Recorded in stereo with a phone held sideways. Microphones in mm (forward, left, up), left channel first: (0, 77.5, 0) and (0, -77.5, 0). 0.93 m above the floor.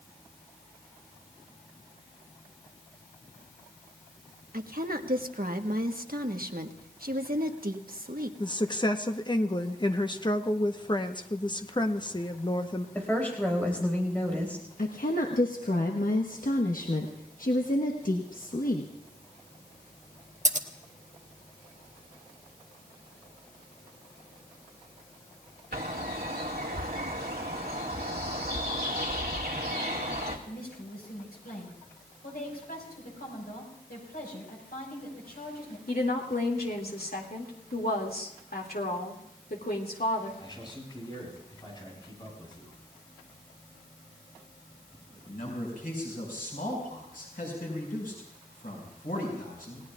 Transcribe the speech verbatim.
I cannot describe my astonishment. She was in a deep sleep. The success of England in her struggle with France for the supremacy of North America. The first row, as Louis noticed. I cannot describe my astonishment. She was in a deep sleep. The mystery was soon explained, for they expressed to the Commandant their pleasure at finding that the charges... He did not blame James the Second, who was, after all, the Queen's father. I shall soon clear it if I try to keep up with you. The number of cases of smallpox has been reduced from forty thousand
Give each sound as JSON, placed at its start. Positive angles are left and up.
{"t": 4.5, "sound": "a woman speaking", "side_deg": -70, "distance_m": 1.2}
{"t": 8.4, "sound": "a woman speaking", "side_deg": 30, "distance_m": 0.9}
{"t": 12.9, "sound": "a woman speaking", "side_deg": 10, "distance_m": 5.0}
{"t": 14.8, "sound": "a woman speaking", "side_deg": 65, "distance_m": 1.1}
{"t": 20.4, "sound": "scissors", "side_deg": -50, "distance_m": 0.9}
{"t": 25.7, "sound": "a bird", "side_deg": -80, "distance_m": 2.0}
{"t": 30.5, "sound": "a woman speaking", "side_deg": 75, "distance_m": 5.0}
{"t": 35.9, "sound": "a woman speaking", "side_deg": 75, "distance_m": 2.5}
{"t": 40.4, "sound": "a man speaking", "side_deg": 30, "distance_m": 8.0}
{"t": 45.3, "sound": "a man speaking", "side_deg": 65, "distance_m": 5.5}